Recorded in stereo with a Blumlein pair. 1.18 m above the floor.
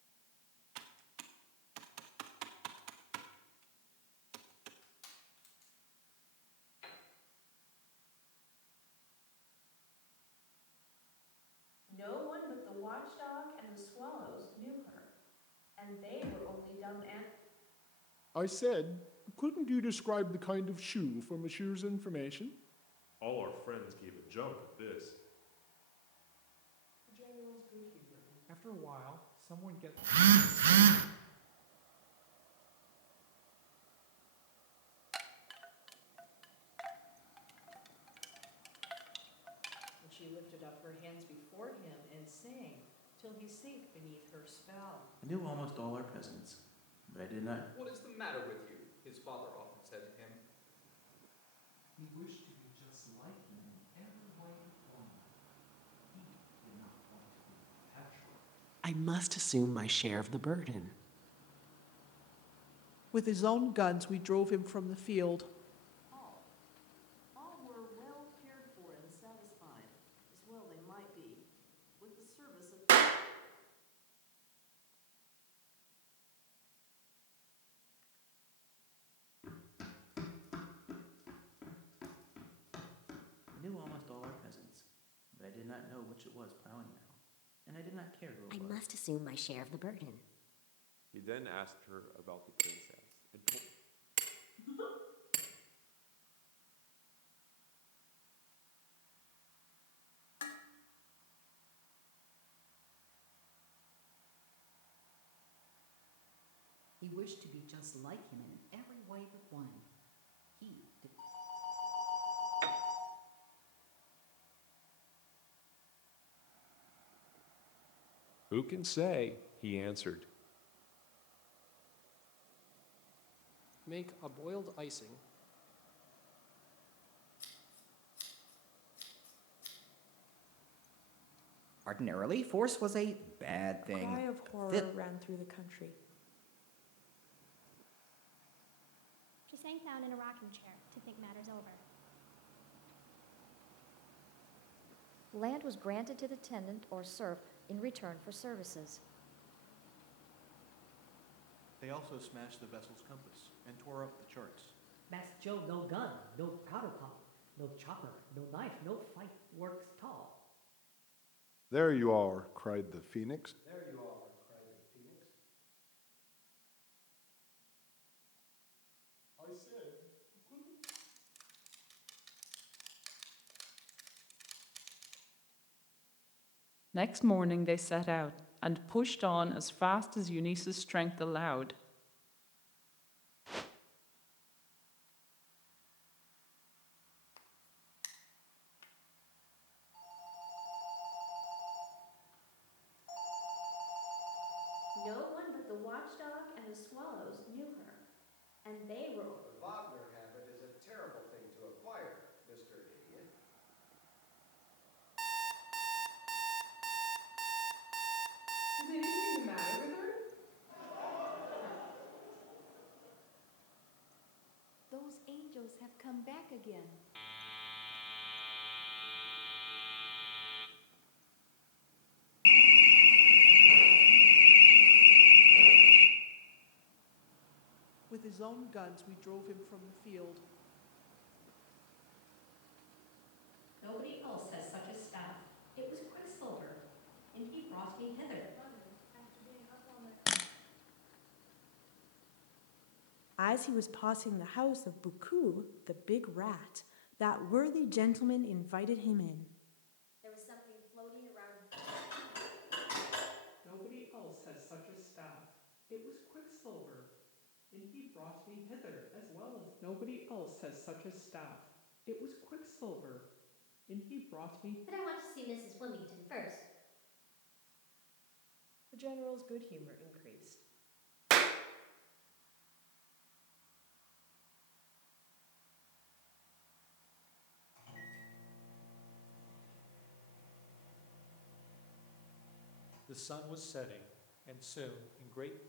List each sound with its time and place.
0.8 s typing on a keyboard: 40° right, 1.0 m
4.8 s crushing: 35° left, 5.5 m
6.8 s a piano: 50° left, 3 m
11.9 s a woman speaking: 30° left, 7 m
16.2 s a thud: 25° left, 5 m
18.4 s a man speaking: 5° left, 0.5 m
23.2 s a man speaking: 45° left, 2 m
27.1 s a woman speaking: 40° left, 5.5 m
28.5 s a man speaking: 20° right, 1.4 m
30.0 s a phone buzzing: 60° right, 0.7 m
35.1 s a chime: 5° right, 1.0 m
40.0 s a woman speaking: 25° left, 3 m
45.2 s a man speaking: 10° left, 2.0 m
47.7 s a man speaking: 25° left, 4 m
52.0 s a woman speaking: 60° left, 6.5 m
58.8 s a woman speaking: 10° right, 0.6 m
63.1 s a woman speaking: 30° left, 0.5 m
66.1 s a woman speaking: straight ahead, 3 m
72.9 s a clap: 55° right, 1.3 m
79.4 s running footsteps: 25° left, 3.5 m
83.6 s a man speaking: 15° right, 1.5 m
88.5 s a woman speaking: 40° left, 0.7 m
91.1 s a man speaking: 50° right, 0.7 m
92.6 s hammering: 40° right, 1.6 m
94.6 s a giggle: 60° left, 3.5 m
100.4 s dishes clattering: 65° left, 1.4 m
107.0 s a woman speaking: 55° right, 1.1 m
111.2 s a phone ringing: 55° left, 6 m
112.6 s a piano: 60° right, 0.5 m
118.5 s a man speaking: 30° left, 0.5 m
123.9 s a man speaking: 10° left, 0.8 m
127.4 s scissors: 65° left, 2 m
131.9 s a man speaking: 30° right, 0.6 m
133.8 s a woman speaking: 40° left, 0.9 m
139.5 s a woman speaking: 60° right, 0.6 m
145.3 s a woman speaking: 35° right, 0.6 m
151.8 s a man speaking: 35° right, 1.3 m
155.1 s a man speaking: 50° right, 1.1 m
161.7 s a man speaking: 15° left, 0.6 m
163.6 s a man speaking: 45° left, 5 m
169.4 s a man speaking: 20° left, 4.5 m
170.8 s crushing: 15° right, 2 m
176.9 s a woman speaking: 5° left, 0.6 m
183.5 s a whoosh: 5° right, 0.5 m
187.4 s a crack: 65° left, 0.9 m
189.9 s a phone ringing: 55° left, 6.5 m
194.9 s a woman speaking: 35° left, 4 m
199.4 s a man speaking: 45° left, 6 m
205.2 s an alarm clock: 20° right, 2 m
208.8 s a woman speaking: 35° left, 4.5 m
210.7 s laughter: 65° left, 6.5 m
214.9 s a woman speaking: 45° left, 1.6 m
217.2 s a buzzer: 5° left, 1.1 m
222.4 s an alarm: 65° left, 0.8 m
228.1 s a woman speaking: 30° left, 1.2 m
233.8 s a woman speaking: 65° left, 6.5 m
238.5 s a woman speaking: 40° left, 5.5 m
240.3 s a camera shutter: 20° left, 0.7 m
243.4 s a woman speaking: 55° left, 0.6 m
250.2 s a woman speaking: 55° left, 3.5 m
251.7 s dishes clattering: 70° left, 7.5 m
253.6 s a woman speaking: 30° left, 3.5 m
259.8 s a woman speaking: 30° left, 1.5 m
264.9 s a woman speaking: 30° left, 3.5 m
268.9 s a woman speaking: 25° right, 2 m
271.3 s a clap: 35° right, 1.3 m
277.8 s a microwave: 65° left, 4.5 m
283.1 s a man speaking: 25° left, 1.6 m